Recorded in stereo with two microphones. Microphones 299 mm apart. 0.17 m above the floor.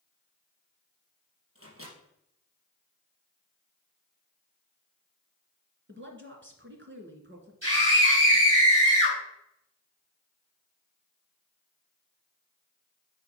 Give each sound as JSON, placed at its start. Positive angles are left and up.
{"t": 1.6, "sound": "a microwave", "side_deg": -45, "distance_m": 3.5}
{"t": 5.9, "sound": "a woman speaking", "side_deg": -40, "distance_m": 2.0}
{"t": 7.6, "sound": "a scream", "side_deg": -50, "distance_m": 4.0}